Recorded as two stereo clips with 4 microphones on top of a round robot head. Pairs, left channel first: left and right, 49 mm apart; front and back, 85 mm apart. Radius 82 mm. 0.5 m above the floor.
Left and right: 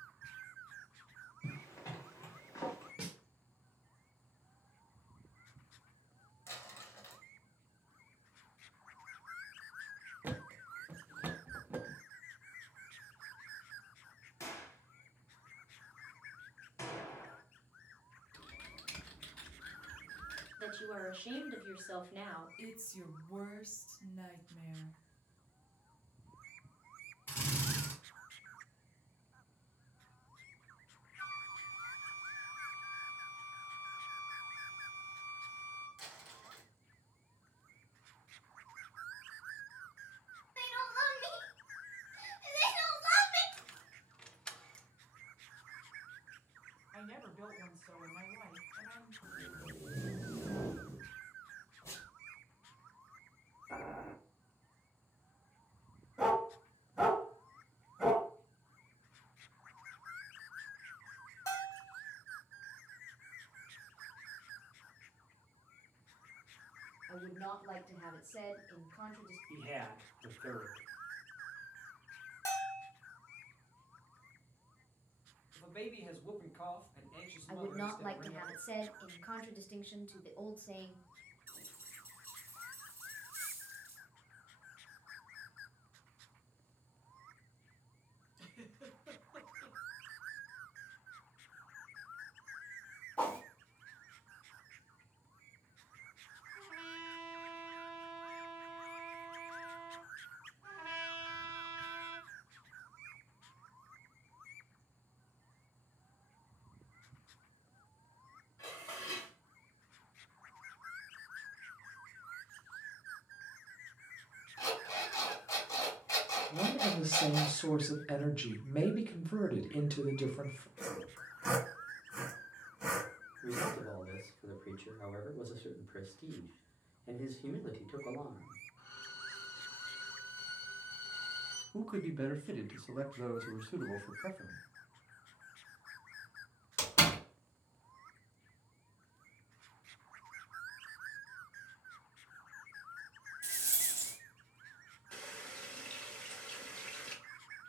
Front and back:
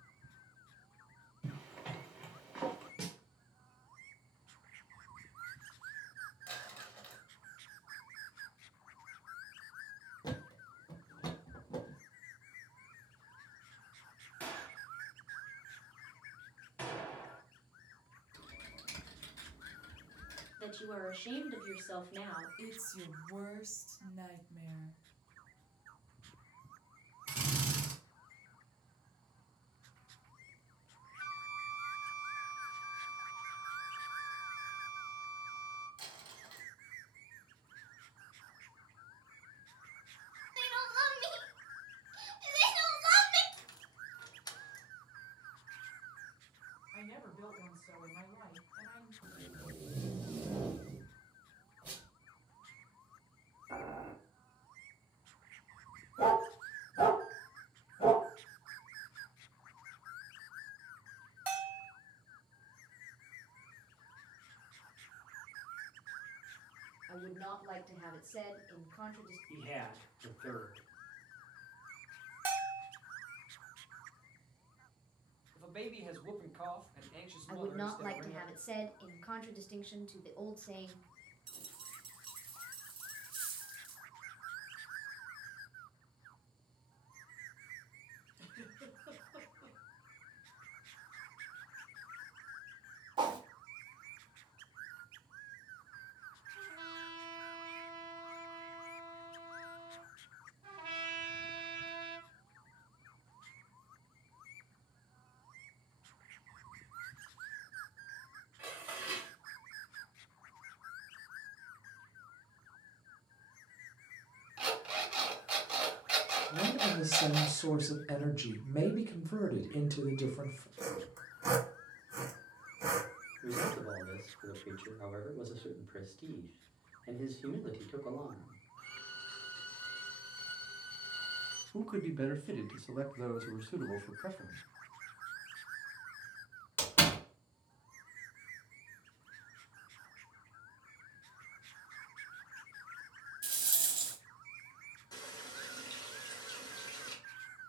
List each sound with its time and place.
1.4 s a zipper: 100° left, 1.5 m
3.0 s a snare drum: 110° right, 1.2 m
6.5 s crumpling: 70° left, 1.2 m
10.2 s a thud: 35° right, 0.6 m
14.4 s a gunshot: 70° left, 0.8 m
18.3 s typing on a keyboard: 30° left, 1.5 m
20.6 s a woman speaking: 60° right, 1.2 m
22.6 s a woman speaking: 145° left, 1.2 m
27.3 s a drill: 120° left, 1.9 m
31.2 s a flute: 40° left, 1.0 m
36.0 s crumpling: 175° right, 1.3 m
40.6 s crying: 150° left, 0.6 m
43.5 s keys jangling: 20° left, 0.6 m
46.9 s a woman speaking: 10° right, 1.4 m
49.2 s tape being pulled: 110° left, 1.6 m
53.7 s boiling: 165° left, 1.3 m
56.2 s a dog barking: 5° right, 1.1 m
61.5 s a bell: 110° left, 1.1 m
67.1 s a woman speaking: 120° left, 1.3 m
69.5 s a man speaking: 70° right, 1.1 m
72.5 s a bell: 115° left, 0.8 m
75.5 s a man speaking: 110° left, 1.1 m
77.5 s a woman speaking: 65° left, 0.9 m
81.5 s a dropped coin: 160° left, 1.0 m
88.4 s a giggle: 165° right, 1.0 m
93.2 s a whoosh: 160° left, 0.9 m
96.5 s a trumpet: 160° right, 0.7 m
100.6 s a trumpet: 155° left, 1.1 m
108.6 s dishes clattering: 115° left, 1.5 m
114.6 s an alarm clock: 105° left, 1.1 m
116.5 s a woman speaking: 30° left, 1.1 m
120.8 s sawing: 160° right, 1.5 m
123.4 s a man speaking: 105° left, 1.5 m
128.8 s a violin: 70° left, 0.5 m
131.7 s a man speaking: 115° right, 0.7 m
136.8 s a door slam: 65° left, 1.0 m
143.4 s a rattle: 145° right, 0.6 m
145.1 s a running tap: 25° left, 1.0 m